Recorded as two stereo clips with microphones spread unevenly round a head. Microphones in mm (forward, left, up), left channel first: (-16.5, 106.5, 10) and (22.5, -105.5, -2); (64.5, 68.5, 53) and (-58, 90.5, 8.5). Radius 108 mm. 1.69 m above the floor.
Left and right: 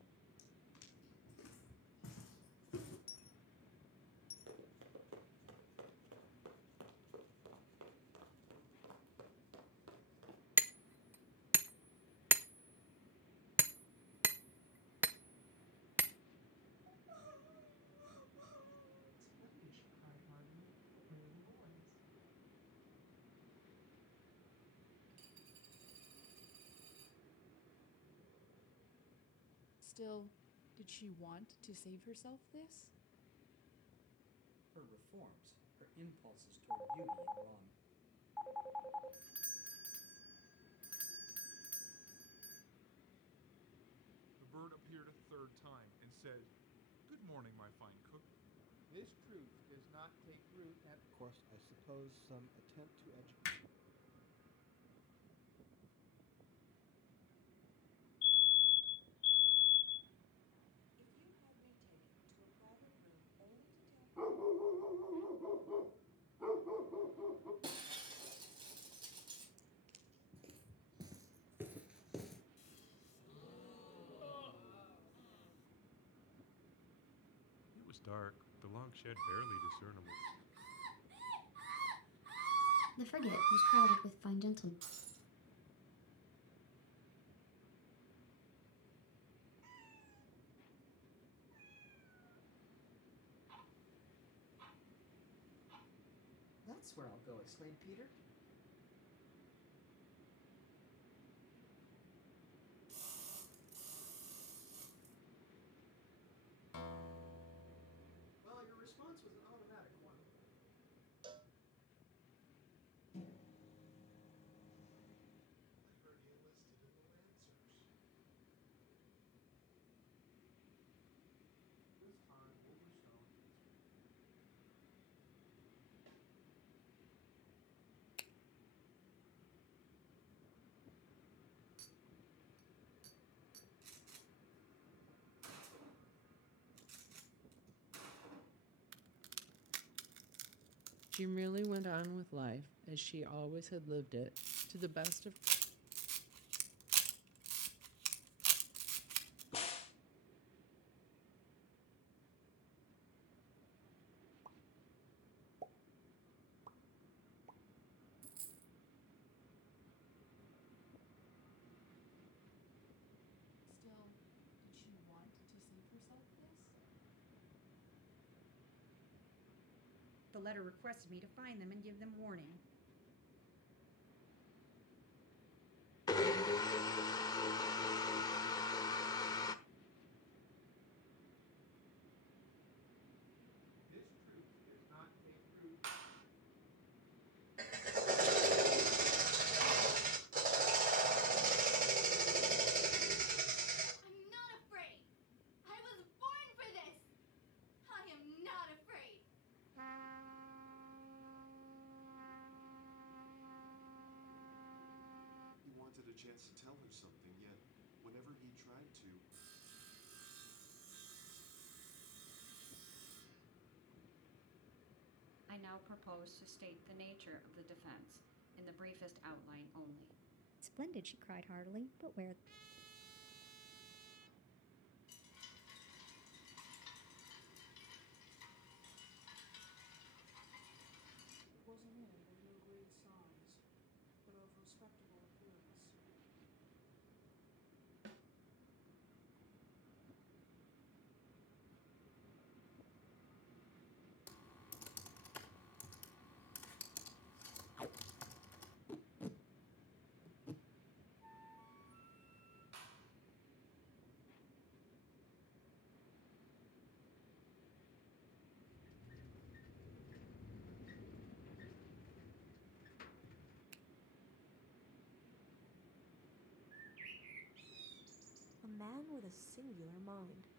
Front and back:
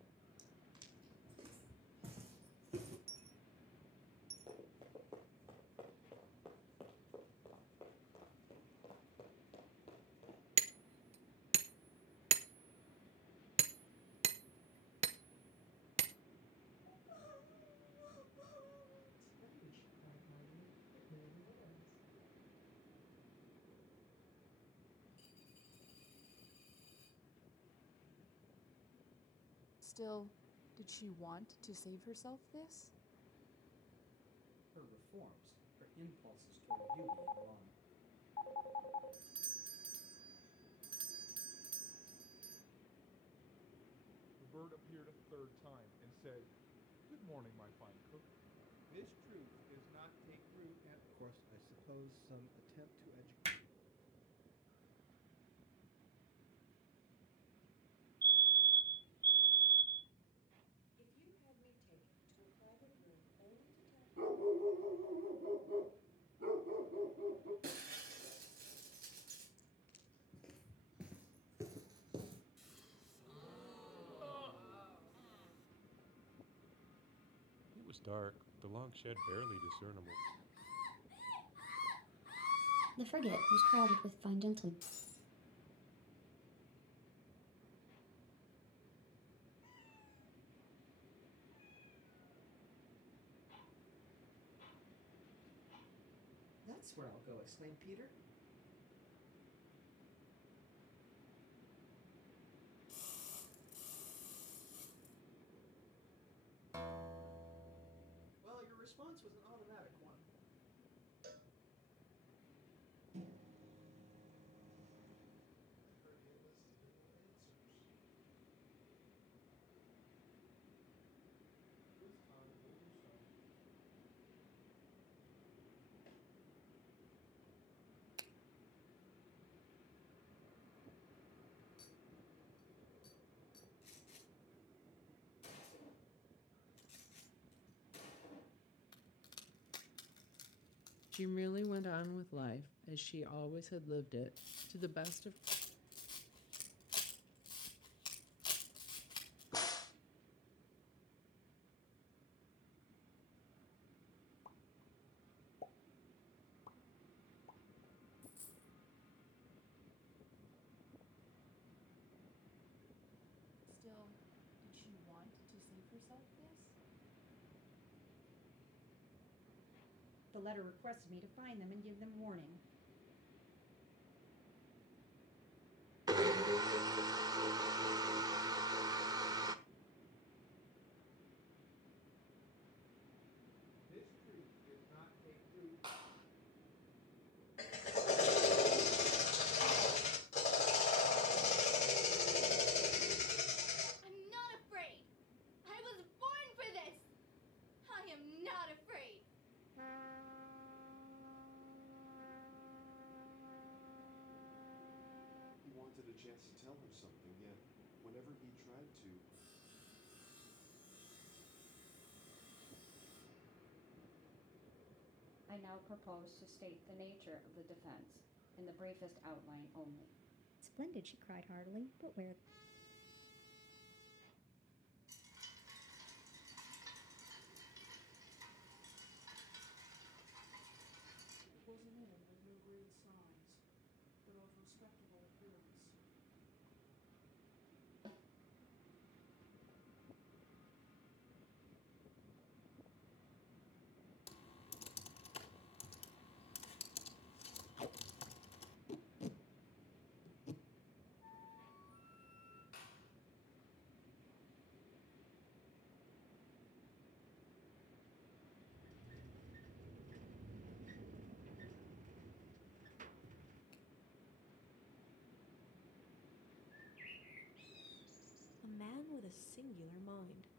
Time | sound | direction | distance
0.4 | footsteps | 110° left | 6.5 m
3.1 | a dropped coin | 140° left | 1.4 m
4.5 | running footsteps | 115° right | 3.5 m
10.6 | hammering | 155° right | 0.7 m
16.9 | crying | 35° right | 9.5 m
19.2 | a woman speaking | 55° right | 9 m
25.1 | a dropped coin | 85° right | 5.5 m
29.8 | a woman speaking | 45° left | 0.9 m
34.8 | a man speaking | 140° right | 2.5 m
36.7 | a phone ringing | 10° left | 3 m
39.1 | a doorbell | 160° right | 1.0 m
44.4 | a man speaking | 100° right | 0.8 m
48.9 | a man speaking | 150° right | 1.0 m
51.1 | a man speaking | 145° right | 0.9 m
53.5 | hammering | 125° left | 4.5 m
58.2 | a fire alarm | 115° left | 6 m
61.0 | a woman speaking | 50° right | 6.5 m
64.2 | a dog barking | 165° right | 3.5 m
67.6 | breaking glass | 150° right | 3.5 m
69.6 | footsteps | 35° right | 2 m
72.6 | a gasp | 60° left | 1.9 m
77.8 | a man speaking | 120° left | 0.5 m
79.2 | a scream | 40° right | 4 m
83.0 | a woman speaking | 125° left | 2.5 m
84.8 | breaking glass | 45° right | 9 m
89.6 | a cat meowing | 65° right | 3 m
93.5 | ticking | 65° right | 7.5 m
96.6 | a man speaking | 175° left | 4 m
102.9 | a splash | 20° right | 5 m
106.7 | a guitar | 100° left | 4.5 m
108.4 | a woman speaking | 135° left | 5 m
111.2 | a cowbell | 150° right | 0.6 m
113.1 | a microwave | 140° left | 0.9 m
115.8 | a man speaking | 50° right | 9.5 m
122.0 | a man speaking | 75° right | 7 m
126.1 | a snare drum | 40° right | 9.5 m
128.2 | a finger snap | 105° left | 0.5 m
131.8 | a clink | 60° right | 1.5 m
133.8 | a gunshot | 70° right | 6 m
138.9 | a crack | 60° right | 1.0 m
141.1 | a woman speaking | 25° right | 0.6 m
144.4 | a camera shutter | 70° right | 1.6 m
149.5 | a crack | 40° left | 1.8 m
154.4 | a pop | 25° right | 0.8 m
158.2 | a dropped coin | 50° right | 1.5 m
163.7 | a woman speaking | 95° left | 3.5 m
170.3 | a woman speaking | 130° right | 1.5 m
176.1 | a blender | 110° left | 1.4 m
183.9 | a man speaking | 80° right | 6 m
185.8 | a clap | 115° right | 2 m
187.6 | a drill | 25° right | 2.5 m
194.0 | a shout | 120° left | 4 m
199.8 | a trumpet | 135° right | 1.1 m
205.7 | a man speaking | 100° right | 3 m
209.3 | sawing | 95° right | 2.5 m
215.5 | a woman speaking | 110° right | 2.5 m
220.6 | a woman speaking | 140° right | 0.6 m
222.4 | a trumpet | 100° right | 1.6 m
225.1 | a chime | 105° left | 5 m
231.5 | a woman speaking | 145° right | 4 m
238.1 | a snare drum | 110° right | 1.7 m
244.3 | typing on a keyboard | 20° left | 2.5 m
247.8 | tape being pulled | 20° left | 1.3 m
251.2 | a flute | 65° right | 10 m
252.7 | a clap | 35° right | 8 m
258.7 | a sliding door | 155° left | 0.7 m
263.7 | a finger snap | 60° right | 0.6 m
266.7 | a bird | 95° right | 3.5 m
268.6 | a woman speaking | 5° right | 1.1 m